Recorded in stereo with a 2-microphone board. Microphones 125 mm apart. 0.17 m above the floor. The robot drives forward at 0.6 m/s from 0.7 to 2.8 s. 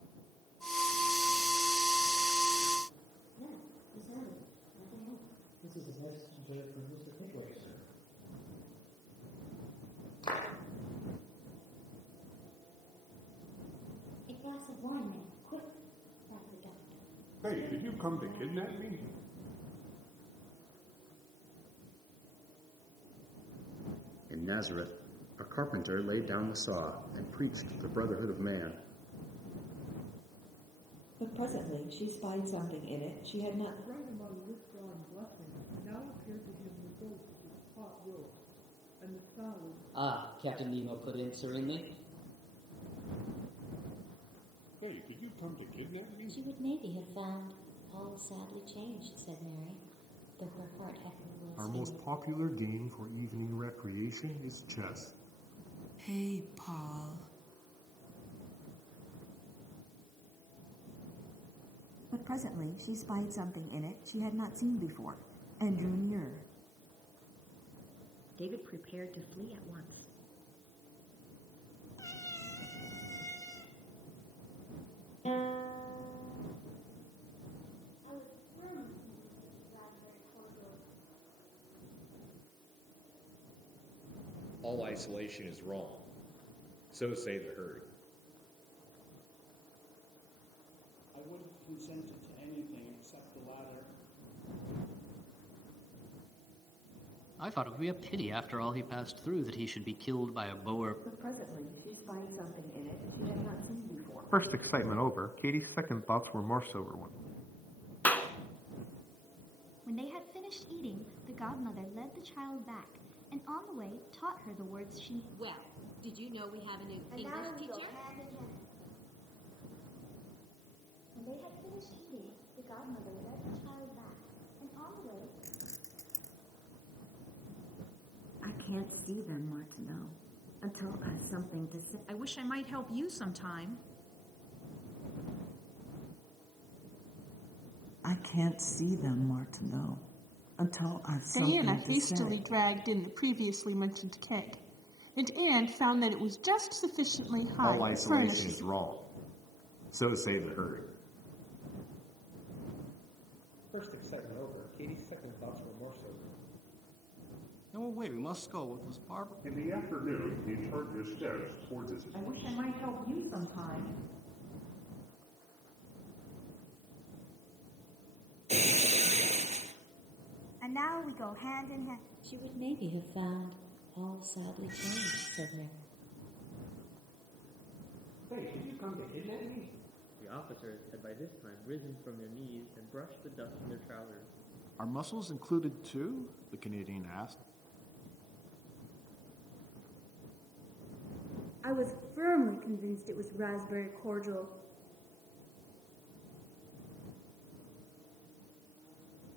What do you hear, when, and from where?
3.4 s a woman speaking: 70° left (ahead or behind), 7.5 m
5.6 s a man speaking: 70° left (ahead or behind), 8 m
10.2 s a clap: 40° left (ahead or behind), 9.5 m
14.3 s a woman speaking: 75° left (ahead or behind), 7.5 m
17.4 s a man speaking: 10° right (ahead or behind), 6 m
24.3 s a man speaking: 30° right (ahead or behind), 2.5 m
31.2 s a woman speaking: 55° left (ahead or behind), 5 m
33.9 s a woman speaking: 10° right (ahead or behind), 3.5 m
39.9 s a man speaking: 40° right (ahead or behind), 5.5 m
44.8 s a man speaking: 55° left (ahead or behind), 2.5 m
46.3 s a woman speaking: 45° right (ahead or behind), 5 m
51.6 s a man speaking: 30° right (ahead or behind), 1.8 m
56.0 s a woman speaking: centre (ahead or behind), 1.8 m
62.1 s a woman speaking: 25° right (ahead or behind), 1.1 m
68.4 s a woman speaking: 10° right (ahead or behind), 2.5 m
72.0 s a cat meowing: 25° left (ahead or behind), 1.5 m
75.2 s a guitar: 70° left (ahead or behind), 5 m
78.0 s a woman speaking: 65° left (ahead or behind), 9 m
84.6 s a man speaking: 5° left (ahead or behind), 3.5 m
91.1 s a man speaking: 55° left (ahead or behind), 5.5 m
97.4 s a man speaking: 5° right (ahead or behind), 1.0 m
101.0 s a woman speaking: 15° left (ahead or behind), 8 m
104.3 s a man speaking: 15° left (ahead or behind), 1.1 m
108.0 s a clap: 10° left (ahead or behind), 1.5 m
109.9 s a woman speaking: 5° right (ahead or behind), 1.3 m
115.3 s a woman speaking: 45° right (ahead or behind), 1.7 m
117.1 s a woman speaking: 5° right (ahead or behind), 7.5 m
121.2 s a woman speaking: 30° left (ahead or behind), 8 m
125.4 s keys jangling: 25° left (ahead or behind), 2.5 m
128.4 s a woman speaking: 15° left (ahead or behind), 1.8 m
132.1 s a woman speaking: 5° right (ahead or behind), 1.8 m
138.0 s a woman speaking: 20° left (ahead or behind), 1.2 m
141.3 s a woman speaking: 30° right (ahead or behind), 1.1 m
147.6 s a man speaking: 25° left (ahead or behind), 1.5 m
153.7 s a man speaking: 55° left (ahead or behind), 3.5 m
157.7 s a man speaking: centre (ahead or behind), 1.1 m
159.4 s a man speaking: 10° right (ahead or behind), 7 m
162.1 s a woman speaking: 15° right (ahead or behind), 8 m
168.5 s breaking glass: 65° right (ahead or behind), 1.5 m
170.6 s a woman speaking: 20° left (ahead or behind), 1.1 m
172.2 s a woman speaking: 45° right (ahead or behind), 4 m
174.7 s a squeak: 5° left (ahead or behind), 8 m
178.3 s a man speaking: 15° right (ahead or behind), 6 m
180.2 s a man speaking: 10° left (ahead or behind), 1.9 m
184.8 s a man speaking: 5° right (ahead or behind), 1.2 m
191.6 s a woman speaking: 20° right (ahead or behind), 2.5 m